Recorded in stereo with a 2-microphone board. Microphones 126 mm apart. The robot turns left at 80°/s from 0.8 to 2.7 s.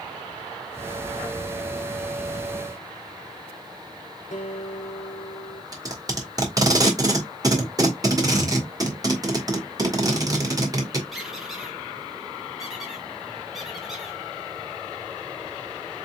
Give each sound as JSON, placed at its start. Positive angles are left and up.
{"t": 4.3, "sound": "a guitar", "side_deg": 85, "distance_m": 1.3}
{"t": 5.7, "sound": "tape being pulled", "side_deg": -30, "distance_m": 1.7}
{"t": 11.1, "sound": "a squeak", "side_deg": 0, "distance_m": 1.6}